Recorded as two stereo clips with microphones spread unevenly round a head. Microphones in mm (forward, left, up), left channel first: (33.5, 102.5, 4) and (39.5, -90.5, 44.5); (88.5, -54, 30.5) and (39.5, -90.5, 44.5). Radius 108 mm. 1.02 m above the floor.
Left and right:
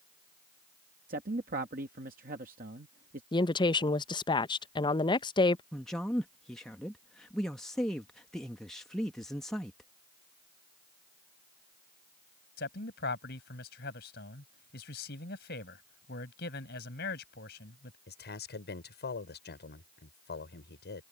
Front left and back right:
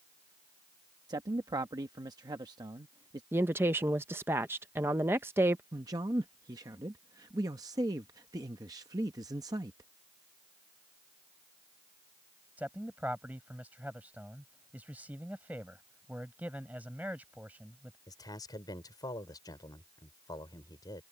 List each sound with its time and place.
1.1 s a man speaking: 140° right
3.3 s a woman speaking: 150° left
5.7 s a man speaking: 175° left
12.6 s a man speaking: 140° left
18.1 s a man speaking: 60° left